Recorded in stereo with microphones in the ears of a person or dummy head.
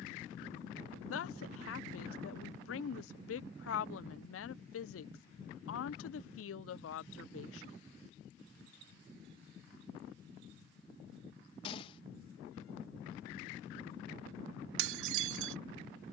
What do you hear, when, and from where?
1.1 s a woman speaking: 85° left
11.6 s a gunshot: 30° left (ahead or behind)
14.8 s dishes clattering: 75° right (ahead or behind)